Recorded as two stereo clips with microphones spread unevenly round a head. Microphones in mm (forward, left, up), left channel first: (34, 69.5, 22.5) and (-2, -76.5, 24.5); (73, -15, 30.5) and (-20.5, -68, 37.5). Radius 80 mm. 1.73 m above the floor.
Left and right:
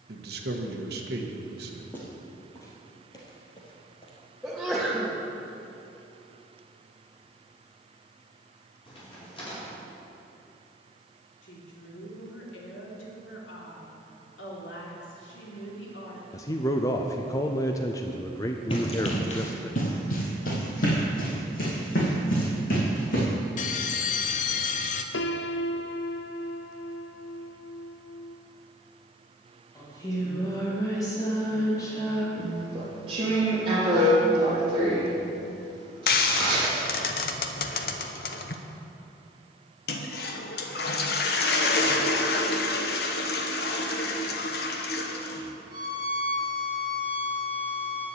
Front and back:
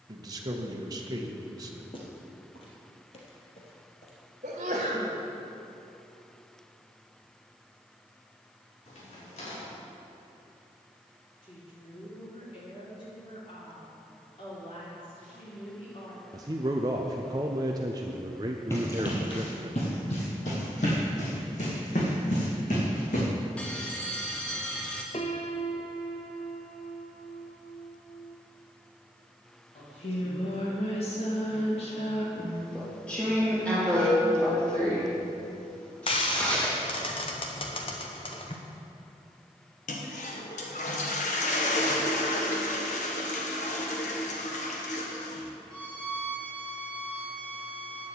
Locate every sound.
0.1 s a man speaking: 105° right, 1.2 m
1.9 s footsteps: straight ahead, 3 m; by 4.1 s 35° left, 2.5 m
4.4 s a sneeze: 165° left, 2 m
8.8 s a crack: 20° left, 4.5 m
11.4 s a woman speaking: 85° left, 3 m
16.3 s a man speaking: 145° left, 0.5 m
18.7 s running footsteps: 90° left, 1.9 m; by 23.2 s 45° left, 5.5 m
23.6 s a bell: 115° left, 0.6 m
25.1 s a piano: 85° left, 0.6 m
29.8 s singing: 10° left, 2.5 m
32.4 s chewing: 50° right, 3.5 m
36.1 s frying: 85° left, 0.7 m
39.9 s a toilet flushing: 65° left, 1.0 m
45.7 s a violin: 50° right, 3.5 m